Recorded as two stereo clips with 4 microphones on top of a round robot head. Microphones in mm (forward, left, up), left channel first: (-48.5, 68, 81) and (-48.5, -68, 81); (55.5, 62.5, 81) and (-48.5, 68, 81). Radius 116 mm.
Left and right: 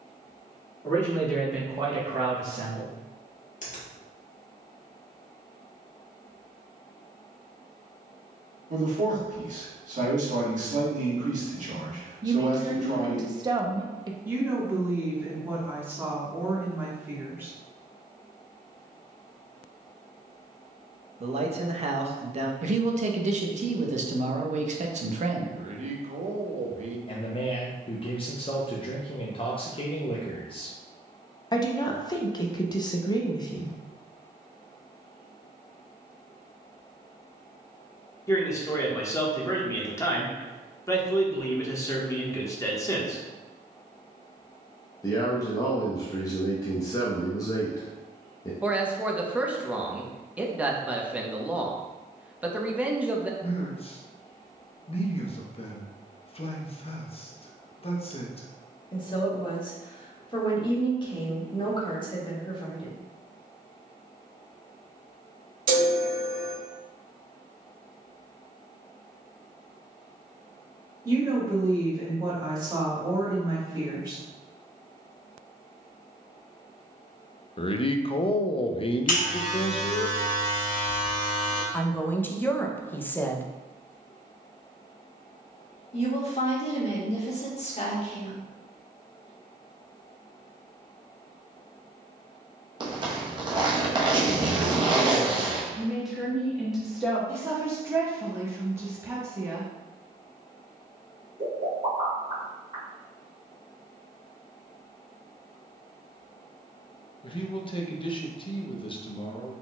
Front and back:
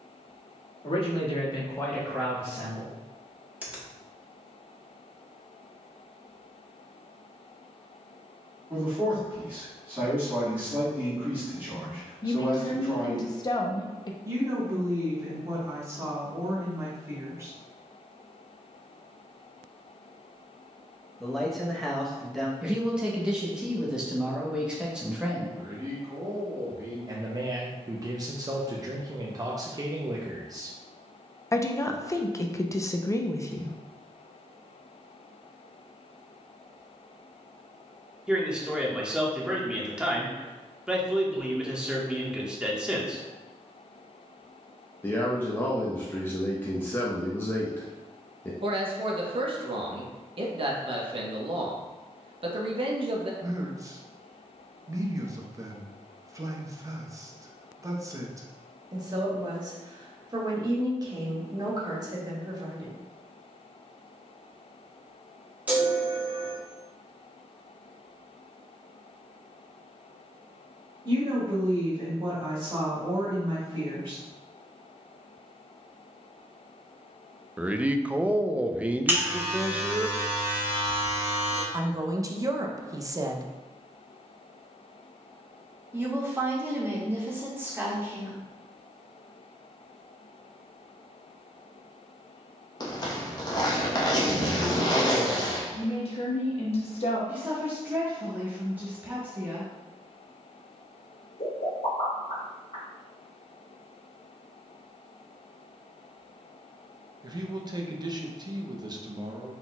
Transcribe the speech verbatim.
Originally there had been quite a crowd assembled. For the fourth piece, Cyrus Starling slightly increased the charge. You so may as turn to try... him into stone. If you don't believe in what I saw or in my fears. The lights in the house and down. If you will take a dish of tea with us tomorrow, we expect some friends. Pretty cool. And the man who gives himself to drinking intoxicating liquors. I do not think it could disagree with you. Hearing this story of myself diverted me at the time, but I fully believe it has served me in good stead since. The average in all industries in eighteen seventy was eight. For as for the first wrong, it doth but offend the law. But the revenge of the... Birds, millions of them, flying fast. That's it. And so it was, for when evening came, no carts had been provided. You don't believe in what I saw or in my fears. Pretty cool, ain't it, Professor? I'm going to Europe, he said. You will find it a magnificent sky camp. You may turn me into stone. He suffers dreadfully from dyspepsia. If you will take a dish of tea with us tomorrow,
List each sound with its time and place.
0.8 s a man speaking: 20° left, 1.7 m; by 2.9 s 125° right, 1.9 m
3.6 s a finger snap: 100° left, 1.7 m
8.7 s a man speaking: 110° right, 1.7 m
12.2 s a woman speaking: 40° right, 0.6 m
14.2 s a woman speaking: 150° right, 1.1 m
21.2 s a man speaking: 90° right, 0.8 m
22.6 s a man speaking: 100° right, 0.8 m
25.6 s a man speaking: 120° right, 0.9 m
27.1 s a man speaking: 130° left, 0.7 m
31.5 s a woman speaking: 45° left, 0.6 m
38.3 s a man speaking: 110° left, 1.1 m
45.0 s a man speaking: 50° left, 0.8 m
48.6 s a man speaking: 170° right, 0.9 m
53.4 s a man speaking: 125° left, 1.0 m
58.9 s a woman speaking: 135° left, 1.6 m
65.7 s a chime: 105° right, 1.0 m
71.0 s a woman speaking: 150° right, 1.7 m
77.6 s a man speaking: 105° left, 0.5 m
79.1 s a buzzer: 105° left, 1.4 m
81.7 s a woman speaking: 155° left, 0.7 m
85.9 s a woman speaking: 115° left, 1.5 m
92.8 s a zipper: 45° right, 0.9 m
95.7 s a woman speaking: 5° right, 1.2 m
97.3 s a woman speaking: 135° right, 1.0 m
101.4 s a pop: 40° right, 1.8 m
107.2 s a man speaking: 135° left, 0.8 m